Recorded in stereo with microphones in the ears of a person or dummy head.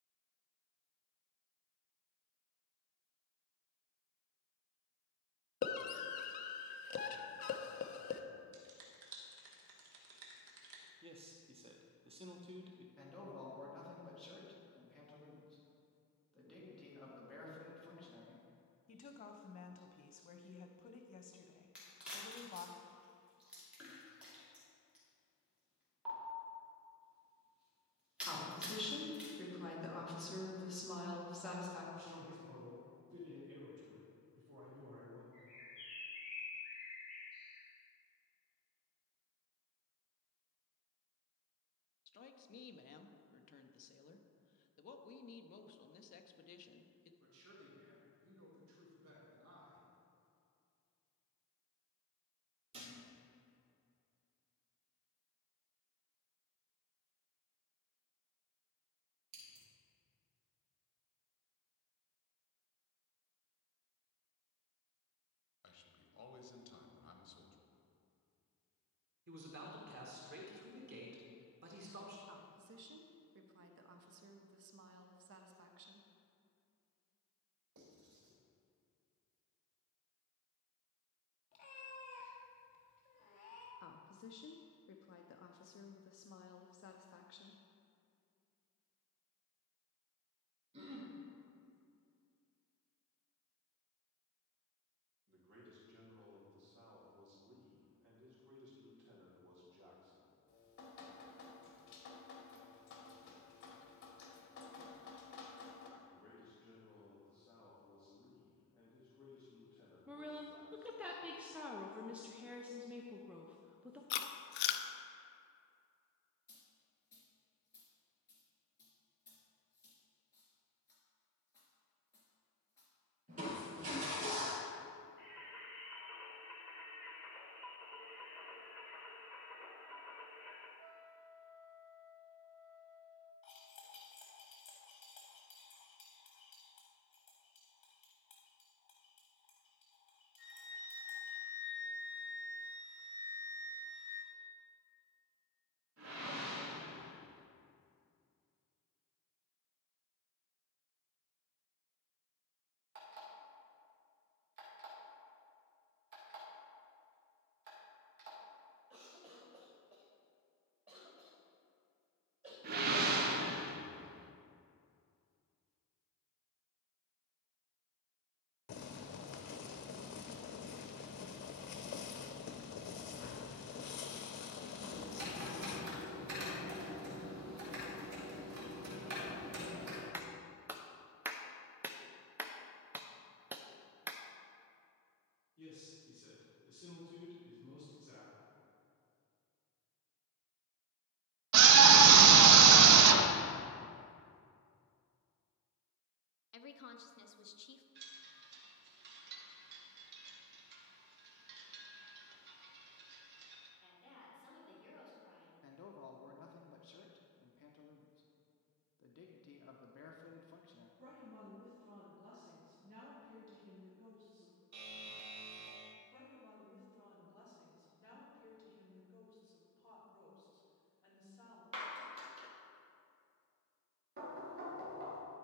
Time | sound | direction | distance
5.6 | a scream | 45° left (ahead or behind) | 0.8 m
8.5 | a finger snap | 70° right (ahead or behind) | 1.1 m
11.0 | a man speaking | 25° right (ahead or behind) | 0.5 m
13.0 | a man speaking | 5° left (ahead or behind) | 2.5 m
18.9 | a woman speaking | 35° left (ahead or behind) | 0.7 m
21.8 | a crack | 5° right (ahead or behind) | 2.5 m
28.2 | a woman speaking | centre (ahead or behind) | 2.5 m
31.9 | a man speaking | 65° right (ahead or behind) | 1.7 m
35.3 | a bird | 5° left (ahead or behind) | 3.5 m
42.1 | a woman speaking | 45° left (ahead or behind) | 0.8 m
47.2 | a man speaking | 75° right (ahead or behind) | 1.7 m
52.7 | a thud | 30° right (ahead or behind) | 1.7 m
59.3 | scissors | 70° right (ahead or behind) | 2.5 m
65.6 | a man speaking | 75° left (ahead or behind) | 1.4 m
69.3 | a man speaking | 50° right (ahead or behind) | 1.4 m
72.3 | a woman speaking | 60° right (ahead or behind) | 0.6 m
77.8 | writing | 75° right (ahead or behind) | 3 m
81.5 | a cat meowing | 35° left (ahead or behind) | 1.3 m
83.8 | a woman speaking | 65° left (ahead or behind) | 0.6 m
90.7 | throat clearing | 30° right (ahead or behind) | 1.4 m
95.3 | a man speaking | 60° right (ahead or behind) | 3 m
100.5 | dripping | 60° left (ahead or behind) | 1.9 m
106.0 | a man speaking | 10° left (ahead or behind) | 1.9 m
110.1 | a woman speaking | 5° right (ahead or behind) | 0.6 m
114.1 | chewing | 55° left (ahead or behind) | 0.6 m
116.5 | a dropped coin | 20° left (ahead or behind) | 3 m
123.3 | crushing | 40° right (ahead or behind) | 3 m
125.2 | singing | 10° right (ahead or behind) | 0.9 m
130.8 | a flute | 70° right (ahead or behind) | 0.7 m
133.4 | cutlery clinking | 25° left (ahead or behind) | 0.9 m
140.4 | a flute | 55° left (ahead or behind) | 3 m
146.0 | a whoosh | 75° right (ahead or behind) | 3 m
152.9 | an alarm clock | 60° right (ahead or behind) | 1.9 m
158.9 | a cough | 30° right (ahead or behind) | 1.1 m
162.6 | a whoosh | 50° right (ahead or behind) | 0.6 m
168.7 | boiling | 55° left (ahead or behind) | 0.7 m
174.8 | typing on a keyboard | 80° right | 2.5 m
180.1 | a clap | 10° right (ahead or behind) | 0.5 m
185.6 | a man speaking | 45° left (ahead or behind) | 3 m
191.5 | a scream | 80° right | 0.8 m
196.5 | a woman speaking | 60° left (ahead or behind) | 0.7 m
197.9 | a chime | 55° right (ahead or behind) | 1.1 m
203.8 | a woman speaking | 5° right (ahead or behind) | 3.5 m
205.6 | a man speaking | 70° left (ahead or behind) | 0.7 m
211.0 | a woman speaking | 40° right (ahead or behind) | 1.3 m
214.7 | a buzzer | 85° right | 0.7 m
216.1 | a woman speaking | 20° left (ahead or behind) | 3.5 m
221.7 | a clap | 30° right (ahead or behind) | 1.9 m
224.2 | knocking | 50° right (ahead or behind) | 1.3 m